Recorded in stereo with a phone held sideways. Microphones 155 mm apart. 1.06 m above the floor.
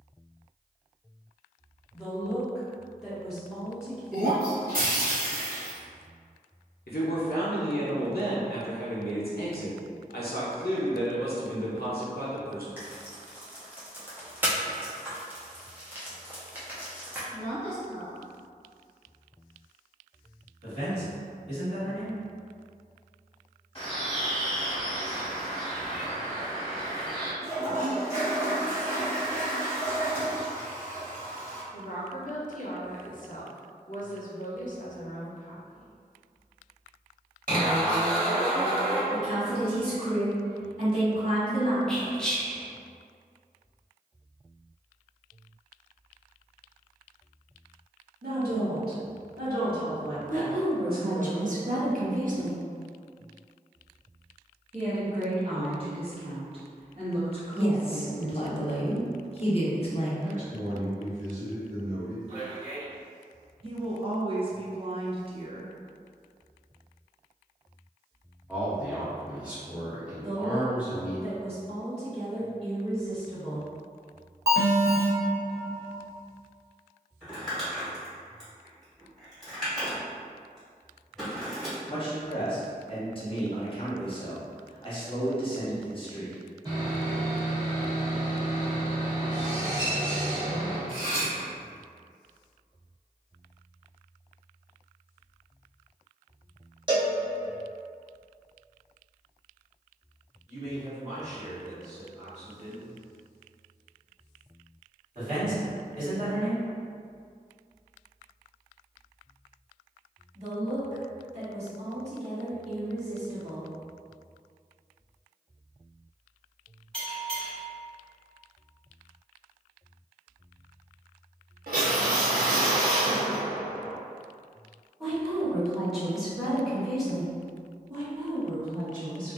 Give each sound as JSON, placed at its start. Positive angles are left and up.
{"t": 1.9, "sound": "a woman speaking", "side_deg": -5, "distance_m": 1.0}
{"t": 4.1, "sound": "breaking glass", "side_deg": -60, "distance_m": 1.2}
{"t": 6.9, "sound": "a man speaking", "side_deg": 80, "distance_m": 0.6}
{"t": 12.8, "sound": "frying", "side_deg": -10, "distance_m": 0.7}
{"t": 17.3, "sound": "a woman speaking", "side_deg": 45, "distance_m": 1.1}
{"t": 20.6, "sound": "a man speaking", "side_deg": -50, "distance_m": 1.4}
{"t": 23.8, "sound": "a bird", "side_deg": 35, "distance_m": 1.0}
{"t": 27.4, "sound": "a toilet flushing", "side_deg": -20, "distance_m": 0.9}
{"t": 31.7, "sound": "a woman speaking", "side_deg": 55, "distance_m": 0.6}
{"t": 37.5, "sound": "a zipper", "side_deg": -60, "distance_m": 1.6}
{"t": 39.1, "sound": "a woman speaking", "side_deg": -55, "distance_m": 1.8}
{"t": 41.9, "sound": "whispering", "side_deg": 5, "distance_m": 0.6}
{"t": 48.2, "sound": "a woman speaking", "side_deg": -70, "distance_m": 1.3}
{"t": 50.3, "sound": "a woman speaking", "side_deg": -60, "distance_m": 0.6}
{"t": 54.7, "sound": "a woman speaking", "side_deg": -40, "distance_m": 1.0}
{"t": 57.5, "sound": "a woman speaking", "side_deg": 40, "distance_m": 0.6}
{"t": 60.2, "sound": "a man speaking", "side_deg": -55, "distance_m": 1.4}
{"t": 62.3, "sound": "a man speaking", "side_deg": -45, "distance_m": 1.6}
{"t": 63.6, "sound": "a woman speaking", "side_deg": -35, "distance_m": 0.6}
{"t": 68.5, "sound": "a man speaking", "side_deg": -10, "distance_m": 1.0}
{"t": 70.2, "sound": "a woman speaking", "side_deg": -40, "distance_m": 1.3}
{"t": 74.5, "sound": "an alarm", "side_deg": -20, "distance_m": 1.1}
{"t": 77.2, "sound": "crumpling", "side_deg": 5, "distance_m": 1.3}
{"t": 81.9, "sound": "a man speaking", "side_deg": 35, "distance_m": 0.9}
{"t": 86.7, "sound": "sawing", "side_deg": -30, "distance_m": 1.1}
{"t": 90.9, "sound": "cutlery clinking", "side_deg": -65, "distance_m": 0.8}
{"t": 96.9, "sound": "a cowbell", "side_deg": -30, "distance_m": 0.6}
{"t": 100.5, "sound": "a man speaking", "side_deg": -50, "distance_m": 1.4}
{"t": 105.2, "sound": "a man speaking", "side_deg": -60, "distance_m": 1.6}
{"t": 110.3, "sound": "a woman speaking", "side_deg": -45, "distance_m": 1.1}
{"t": 116.9, "sound": "a bell", "side_deg": 5, "distance_m": 0.8}
{"t": 121.7, "sound": "a whoosh", "side_deg": -70, "distance_m": 0.9}
{"t": 125.0, "sound": "a woman speaking", "side_deg": 0, "distance_m": 1.2}
{"t": 127.9, "sound": "a woman speaking", "side_deg": -55, "distance_m": 0.8}